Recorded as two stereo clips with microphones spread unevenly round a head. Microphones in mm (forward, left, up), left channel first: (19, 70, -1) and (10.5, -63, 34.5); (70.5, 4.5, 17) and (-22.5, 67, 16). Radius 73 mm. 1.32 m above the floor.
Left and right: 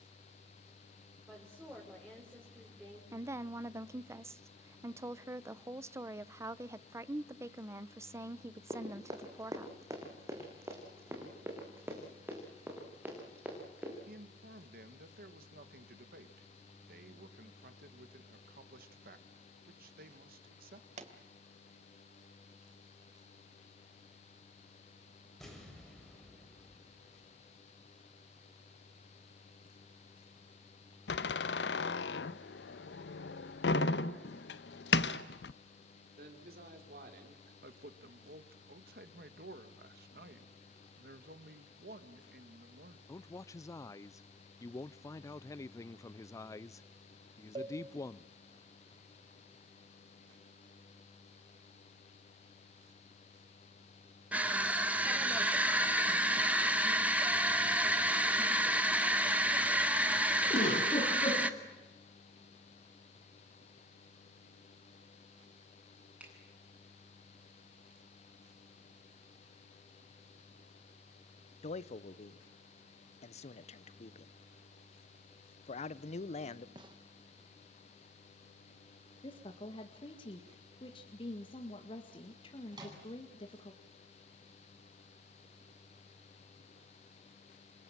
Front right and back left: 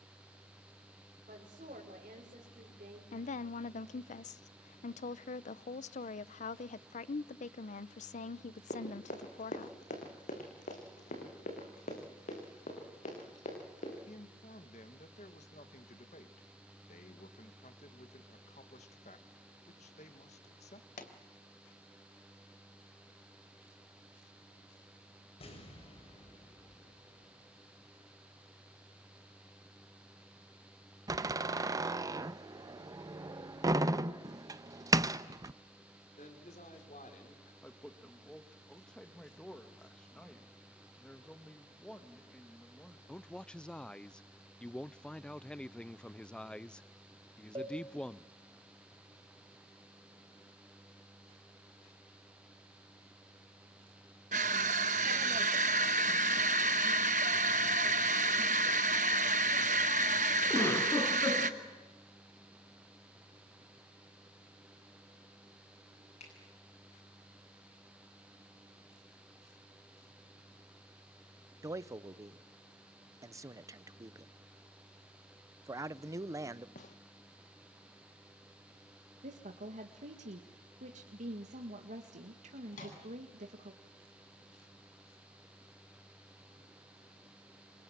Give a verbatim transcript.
And then one of them confessed, and told her the whole story of how they had frightened the baker man for saying he would send them to the poorhouse. He informed them that there was nothing to debate. They were confronted with an accomplished fact, which they must accept. Put them both outside my door last night. There's only one in the room. Don't watch his eyes. You won't find out anything from his eyes. He is a deep one. Joyful were we, and soon it turned to weeping. For out of the new land... This buckle had three teeth, which, being somewhat rusty, turned with great difficulty.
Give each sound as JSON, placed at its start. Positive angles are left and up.
{"t": 1.3, "sound": "a woman speaking", "azimuth_deg": -175, "distance_m": 5.0}
{"t": 3.1, "sound": "a woman speaking", "azimuth_deg": -20, "distance_m": 0.7}
{"t": 8.7, "sound": "running footsteps", "azimuth_deg": -35, "distance_m": 5.5}
{"t": 14.1, "sound": "a man speaking", "azimuth_deg": -70, "distance_m": 1.9}
{"t": 21.0, "sound": "a pop", "azimuth_deg": -70, "distance_m": 2.5}
{"t": 25.4, "sound": "an explosion", "azimuth_deg": 0, "distance_m": 6.5}
{"t": 31.1, "sound": "a door slam", "azimuth_deg": 90, "distance_m": 0.8}
{"t": 36.2, "sound": "a man speaking", "azimuth_deg": -75, "distance_m": 5.0}
{"t": 37.6, "sound": "a man speaking", "azimuth_deg": -120, "distance_m": 1.7}
{"t": 43.1, "sound": "a man speaking", "azimuth_deg": 45, "distance_m": 0.5}
{"t": 47.5, "sound": "a cowbell", "azimuth_deg": -155, "distance_m": 2.0}
{"t": 54.3, "sound": "crushing", "azimuth_deg": -170, "distance_m": 1.0}
{"t": 60.5, "sound": "a giggle", "azimuth_deg": 35, "distance_m": 8.5}
{"t": 66.2, "sound": "a finger snap", "azimuth_deg": -15, "distance_m": 9.5}
{"t": 71.6, "sound": "a man speaking", "azimuth_deg": 90, "distance_m": 1.0}
{"t": 76.8, "sound": "a gunshot", "azimuth_deg": -35, "distance_m": 1.7}
{"t": 79.2, "sound": "a woman speaking", "azimuth_deg": 140, "distance_m": 2.0}
{"t": 82.7, "sound": "a microwave", "azimuth_deg": -35, "distance_m": 9.0}